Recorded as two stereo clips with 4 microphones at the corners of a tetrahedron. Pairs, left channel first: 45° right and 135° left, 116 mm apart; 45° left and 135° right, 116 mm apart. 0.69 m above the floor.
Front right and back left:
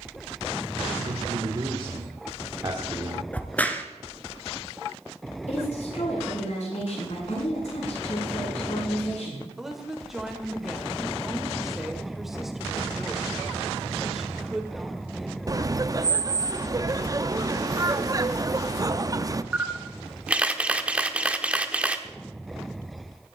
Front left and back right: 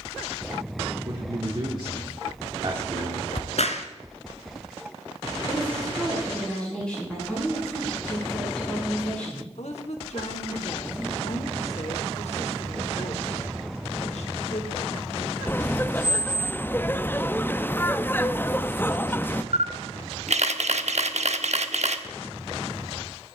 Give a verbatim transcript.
Which we lose after. It is destroyed from the imagination by any attempt to influence organization. Elizabeth joined him again, only to say that persistent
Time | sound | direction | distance
1.1 | a man speaking | straight behind | 2.5 m
3.3 | a crack | 30° left | 1.5 m
5.5 | a woman speaking | 35° right | 9 m
9.6 | a woman speaking | 50° left | 2.5 m
15.5 | laughter | 105° left | 0.8 m
19.5 | a camera shutter | 145° right | 1.1 m